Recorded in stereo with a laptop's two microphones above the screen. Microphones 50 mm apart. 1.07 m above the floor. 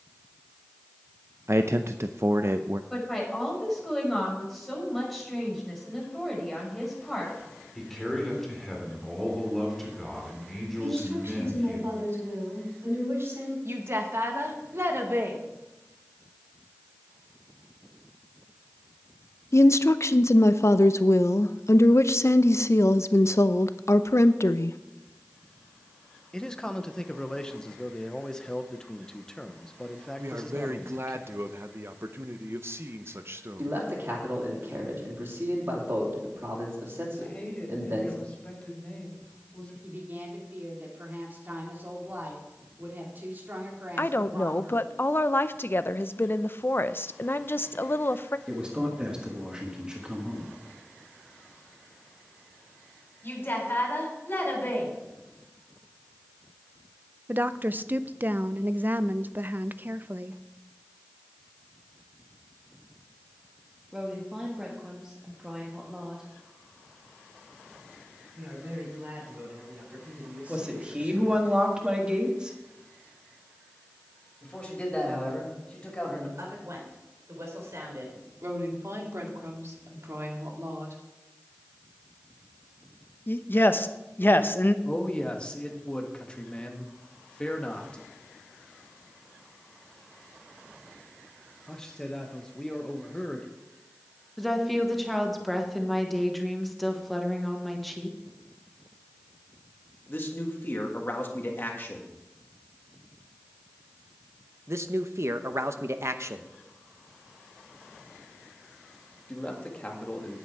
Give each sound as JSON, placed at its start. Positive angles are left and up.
{"t": 1.5, "sound": "a man speaking", "side_deg": -65, "distance_m": 0.5}
{"t": 2.9, "sound": "a woman speaking", "side_deg": 0, "distance_m": 6.0}
{"t": 7.8, "sound": "a man speaking", "side_deg": 5, "distance_m": 4.0}
{"t": 10.8, "sound": "a woman speaking", "side_deg": -60, "distance_m": 4.0}
{"t": 13.7, "sound": "a woman speaking", "side_deg": -55, "distance_m": 1.5}
{"t": 19.5, "sound": "a woman speaking", "side_deg": 65, "distance_m": 0.5}
{"t": 26.3, "sound": "a man speaking", "side_deg": 15, "distance_m": 0.9}
{"t": 30.2, "sound": "a man speaking", "side_deg": -55, "distance_m": 0.8}
{"t": 33.6, "sound": "a man speaking", "side_deg": -55, "distance_m": 3.0}
{"t": 37.1, "sound": "a woman speaking", "side_deg": 20, "distance_m": 7.0}
{"t": 39.8, "sound": "a woman speaking", "side_deg": -45, "distance_m": 3.5}
{"t": 44.0, "sound": "a woman speaking", "side_deg": 45, "distance_m": 0.5}
{"t": 48.5, "sound": "a man speaking", "side_deg": -15, "distance_m": 1.3}
{"t": 53.2, "sound": "a woman speaking", "side_deg": 45, "distance_m": 4.5}
{"t": 57.3, "sound": "a woman speaking", "side_deg": -40, "distance_m": 0.5}
{"t": 63.9, "sound": "a woman speaking", "side_deg": -15, "distance_m": 1.7}
{"t": 68.3, "sound": "a man speaking", "side_deg": -30, "distance_m": 7.0}
{"t": 70.5, "sound": "a woman speaking", "side_deg": -20, "distance_m": 1.4}
{"t": 74.4, "sound": "a man speaking", "side_deg": 20, "distance_m": 6.5}
{"t": 76.4, "sound": "a woman speaking", "side_deg": -70, "distance_m": 4.0}
{"t": 78.4, "sound": "a woman speaking", "side_deg": -70, "distance_m": 2.0}
{"t": 83.3, "sound": "a man speaking", "side_deg": 45, "distance_m": 0.8}
{"t": 84.8, "sound": "a man speaking", "side_deg": 20, "distance_m": 2.0}
{"t": 91.7, "sound": "a man speaking", "side_deg": 10, "distance_m": 1.2}
{"t": 94.4, "sound": "a woman speaking", "side_deg": 0, "distance_m": 1.2}
{"t": 100.1, "sound": "a man speaking", "side_deg": 45, "distance_m": 1.5}
{"t": 104.7, "sound": "a man speaking", "side_deg": -65, "distance_m": 0.8}
{"t": 109.3, "sound": "a man speaking", "side_deg": 25, "distance_m": 2.0}